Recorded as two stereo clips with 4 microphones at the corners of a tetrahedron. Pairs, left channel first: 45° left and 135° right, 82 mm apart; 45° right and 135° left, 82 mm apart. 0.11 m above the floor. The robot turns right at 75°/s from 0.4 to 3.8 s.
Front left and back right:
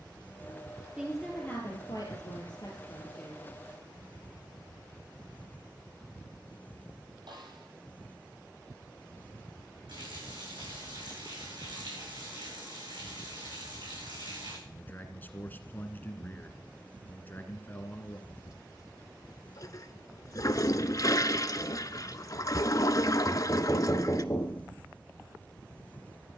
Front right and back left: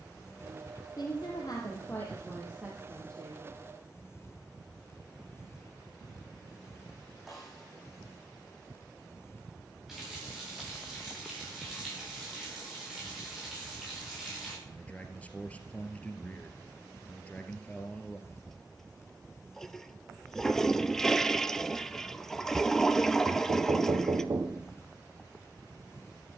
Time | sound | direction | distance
1.0 | a woman speaking | 55° right | 3 m
7.3 | a snare drum | 135° right | 4.5 m
9.9 | a running tap | 140° right | 6.5 m
14.7 | a man speaking | 10° left | 1.7 m
18.3 | a toilet flushing | 40° left | 0.5 m
23.2 | knocking | 105° left | 2.5 m